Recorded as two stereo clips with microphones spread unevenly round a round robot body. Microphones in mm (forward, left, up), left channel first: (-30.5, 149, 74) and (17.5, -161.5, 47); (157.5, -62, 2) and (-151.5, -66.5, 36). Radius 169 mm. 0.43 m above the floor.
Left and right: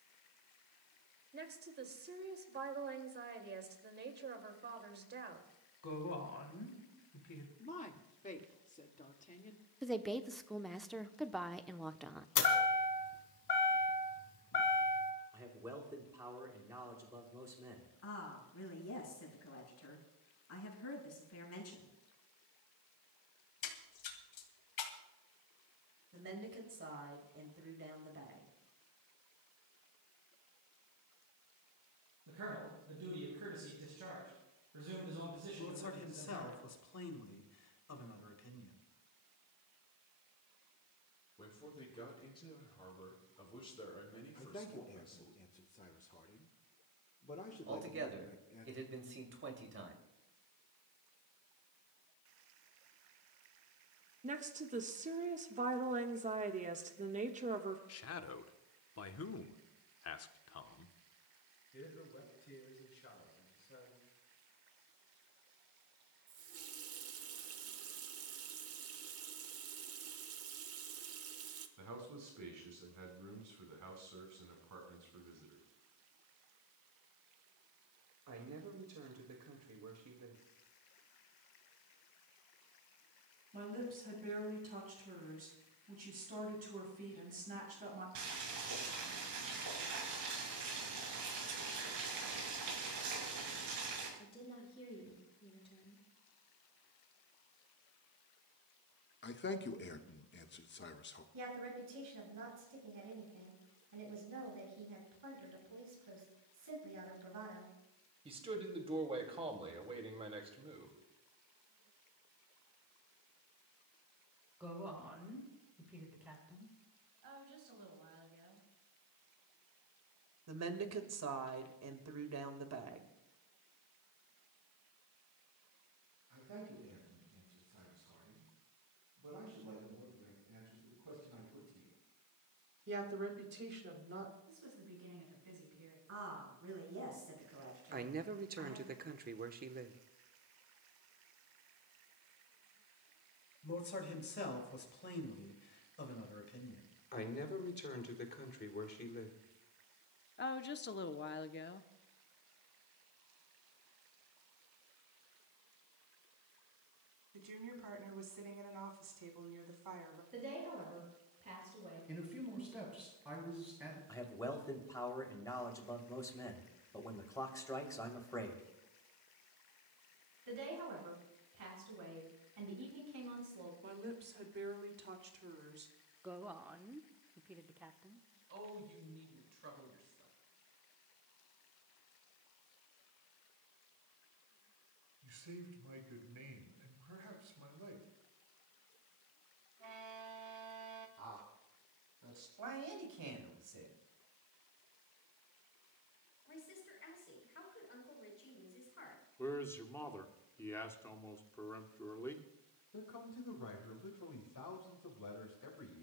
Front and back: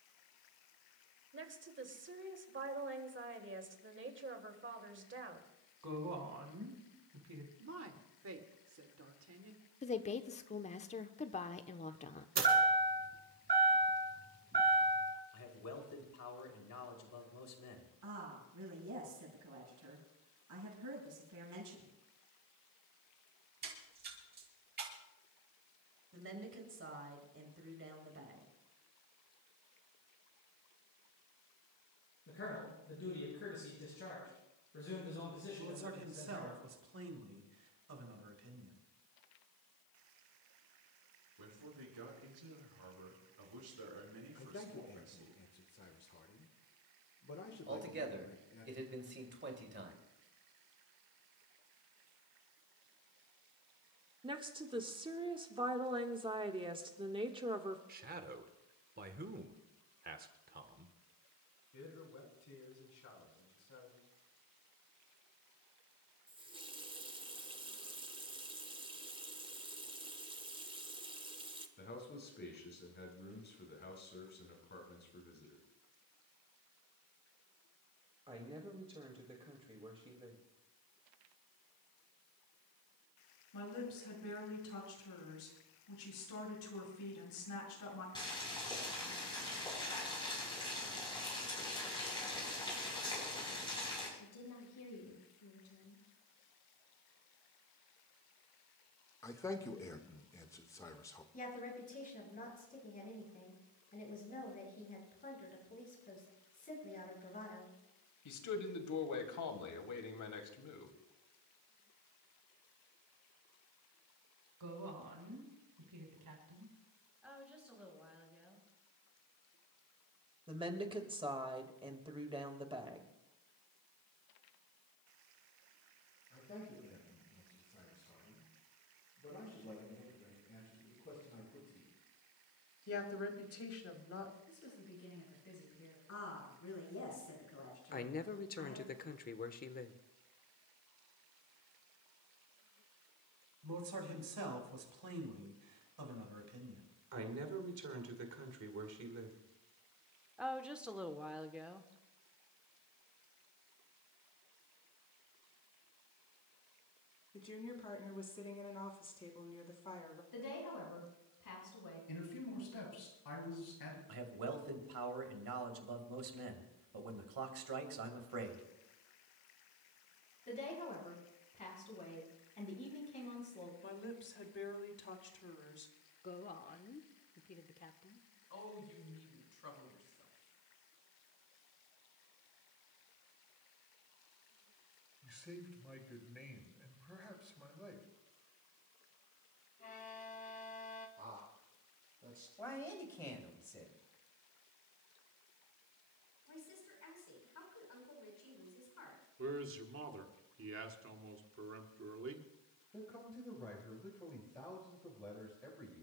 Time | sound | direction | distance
1.3 | a woman speaking | 130° right | 2 m
5.8 | a woman speaking | 140° left | 3 m
7.6 | a woman speaking | 160° left | 1.5 m
9.8 | a woman speaking | straight ahead | 0.7 m
12.3 | a chime | 115° left | 2 m
15.3 | a man speaking | 5° right | 2.5 m
18.0 | a woman speaking | 140° left | 6.5 m
23.6 | a splash | 115° left | 2 m
26.1 | a woman speaking | 130° right | 4.5 m
32.3 | a man speaking | 45° right | 7 m
35.5 | a man speaking | 130° left | 2.5 m
41.4 | a man speaking | 175° left | 4.5 m
44.4 | a man speaking | 35° left | 1.2 m
47.7 | a man speaking | 125° right | 2.5 m
54.2 | a woman speaking | 110° right | 1.1 m
57.9 | a man speaking | 120° left | 1.0 m
61.7 | a man speaking | 45° left | 4 m
66.3 | a running tap | 105° right | 1.2 m
71.8 | a man speaking | 55° right | 5.5 m
78.3 | a man speaking | 105° right | 1.9 m
83.5 | a woman speaking | 20° right | 6 m
88.2 | boiling | 75° right | 7 m
94.2 | a woman speaking | 25° left | 4 m
99.2 | a man speaking | 65° left | 1.2 m
101.3 | a woman speaking | 60° right | 7 m
108.2 | a man speaking | 10° right | 2.5 m
114.6 | a woman speaking | 165° right | 7 m
117.2 | a woman speaking | 90° right | 6 m
120.5 | a woman speaking | 105° right | 1.7 m
126.3 | a man speaking | 60° right | 7.5 m
132.9 | a woman speaking | 30° right | 3 m
134.5 | a woman speaking | 50° right | 10 m
136.1 | a woman speaking | 35° right | 9.5 m
137.9 | a man speaking | 40° right | 1.0 m
143.6 | a man speaking | 155° left | 3.5 m
147.1 | a man speaking | 150° left | 2 m
150.4 | a woman speaking | 85° left | 0.8 m
157.3 | a woman speaking | 70° right | 3.5 m
160.3 | a woman speaking | 15° right | 9 m
162.1 | a man speaking | 5° left | 8.5 m
164.1 | a man speaking | straight behind | 2.5 m
170.5 | a woman speaking | 65° right | 6.5 m
173.8 | a woman speaking | 35° right | 2 m
176.2 | a woman speaking | 10° right | 0.9 m
178.5 | a woman speaking | 35° right | 4 m
185.2 | a man speaking | 90° right | 3.5 m
189.8 | a violin | 65° right | 1.9 m
191.2 | a man speaking | 115° right | 7.5 m
192.6 | a man speaking | 80° right | 4 m
196.4 | a woman speaking | 40° left | 5 m
199.4 | a man speaking | straight behind | 1.6 m
202.9 | a man speaking | 85° left | 3 m